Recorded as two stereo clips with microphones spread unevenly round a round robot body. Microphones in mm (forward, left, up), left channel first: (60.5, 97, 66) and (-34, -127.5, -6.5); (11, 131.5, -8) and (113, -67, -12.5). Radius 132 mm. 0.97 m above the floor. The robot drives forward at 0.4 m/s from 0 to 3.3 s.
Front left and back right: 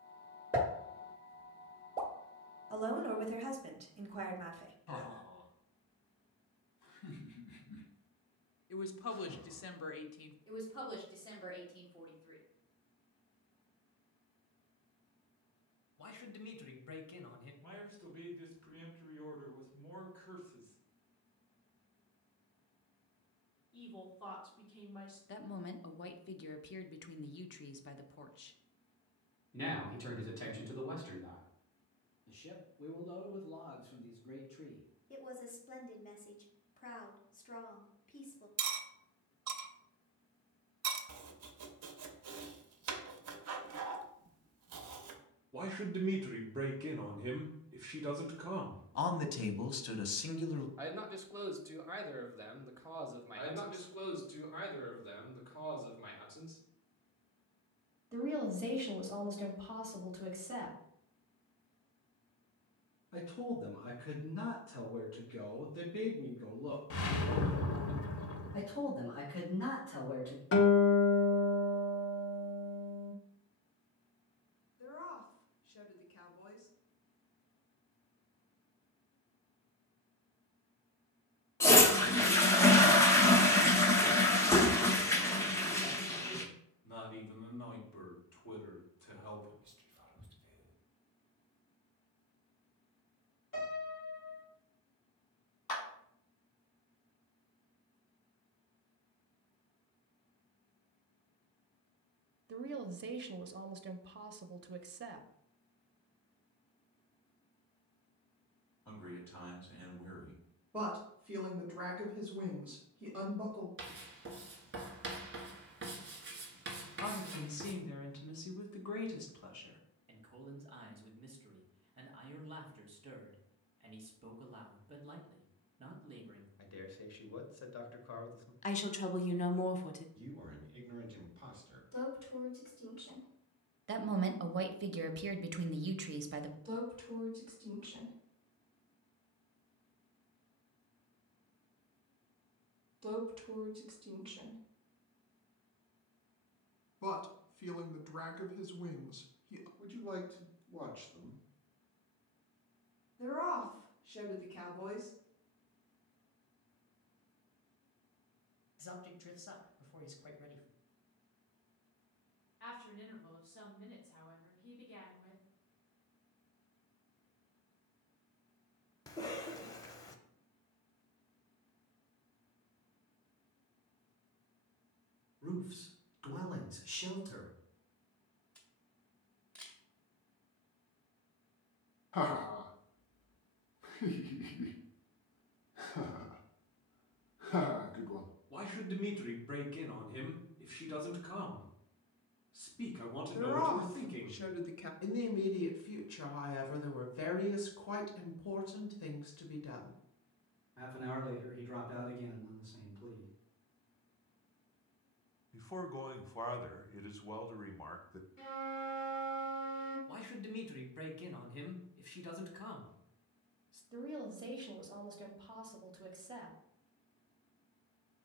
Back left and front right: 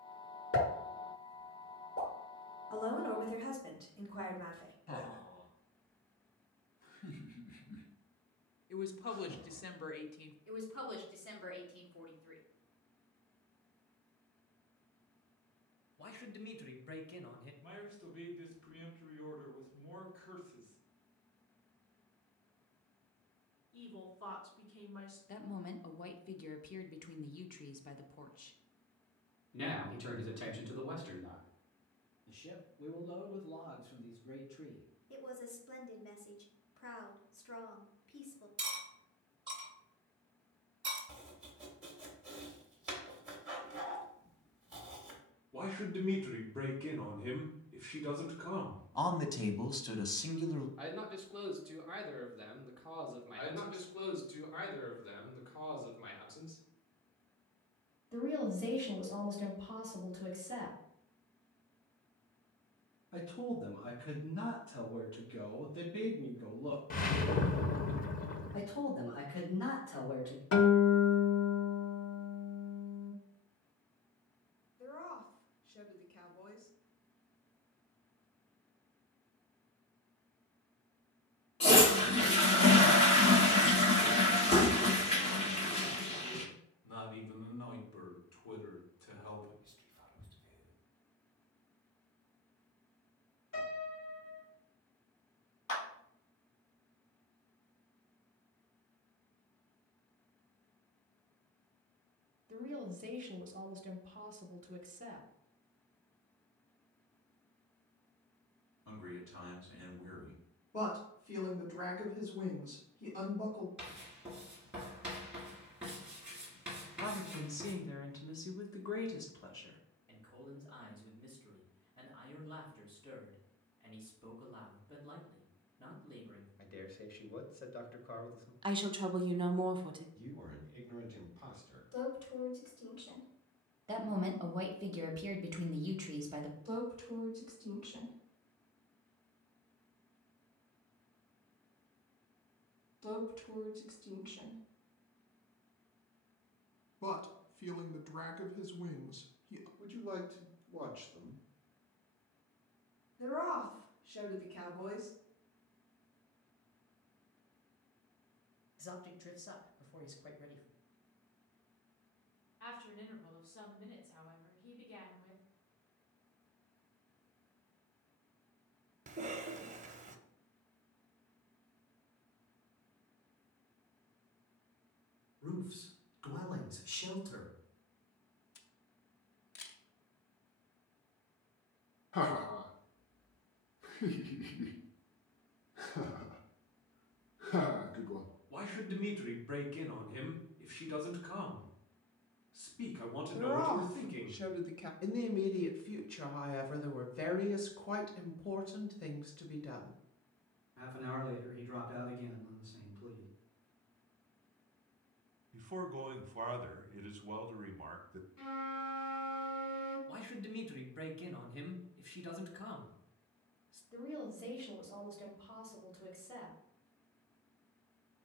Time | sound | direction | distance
0.5 | a pop | 160° left | 0.9 m
2.7 | a woman speaking | 160° right | 0.8 m
4.9 | laughter | 70° left | 0.9 m
8.7 | a woman speaking | 100° left | 0.6 m
10.5 | a woman speaking | 150° left | 1.5 m
16.0 | a man speaking | 80° left | 1.0 m
17.6 | a man speaking | 160° left | 1.7 m
23.7 | a woman speaking | 145° left | 1.7 m
25.3 | a woman speaking | 110° left | 0.5 m
29.5 | a man speaking | 150° left | 1.8 m
32.3 | a man speaking | 85° left | 2.5 m
35.1 | a woman speaking | 135° left | 1.0 m
38.6 | cutlery clinking | 135° right | 0.6 m
41.1 | chopping | 150° right | 0.6 m
45.5 | a man speaking | 165° right | 0.6 m
49.0 | a man speaking | 50° left | 0.7 m
50.8 | a man speaking | 145° right | 0.7 m
53.4 | a man speaking | 125° left | 1.7 m
58.1 | a woman speaking | 175° left | 1.9 m
63.1 | a man speaking | 80° left | 1.5 m
66.9 | a whoosh | 65° left | 0.5 m
68.5 | a man speaking | 105° left | 1.4 m
70.5 | a guitar | 120° left | 0.7 m
74.8 | a woman speaking | 95° left | 0.9 m
81.6 | a toilet flushing | 165° left | 0.5 m
86.8 | a man speaking | 120° left | 2.0 m
89.6 | whispering | straight behind | 1.3 m
93.5 | a piano | 120° left | 2.5 m
95.7 | a clap | 90° left | 2 m
102.5 | a woman speaking | 120° right | 0.5 m
108.8 | a man speaking | 155° left | 1.8 m
110.7 | a woman speaking | 175° left | 1.4 m
113.8 | writing | 150° right | 1.2 m
117.0 | a woman speaking | 90° left | 1.0 m
120.1 | a man speaking | 170° right | 1.3 m
126.6 | a man speaking | 85° left | 0.8 m
128.6 | a woman speaking | 5° right | 0.6 m
130.2 | a man speaking | straight behind | 1.7 m
131.9 | a woman speaking | 120° left | 2.5 m
133.9 | a woman speaking | 140° right | 0.6 m
136.7 | a woman speaking | straight behind | 1.9 m
143.0 | a woman speaking | straight behind | 1.1 m
147.0 | a woman speaking | 65° left | 1.1 m
149.8 | a man speaking | 155° left | 1.2 m
153.2 | a woman speaking | 140° left | 1.4 m
158.8 | a man speaking | 90° left | 1.2 m
162.6 | a woman speaking | 120° left | 1.2 m
169.1 | a cough | 20° right | 0.5 m
175.4 | a man speaking | 135° left | 2 m
178.6 | a camera shutter | 135° left | 0.6 m
182.1 | laughter | 90° left | 0.5 m
188.5 | a man speaking | 145° left | 1.0 m
193.3 | a woman speaking | 60° left | 0.8 m
195.0 | a woman speaking | 85° left | 0.8 m
200.8 | a man speaking | 155° left | 1.7 m
205.5 | a man speaking | 20° right | 0.6 m
208.4 | a flute | 135° left | 1.7 m
210.1 | a man speaking | 85° left | 1.3 m
213.9 | a woman speaking | 165° right | 1.0 m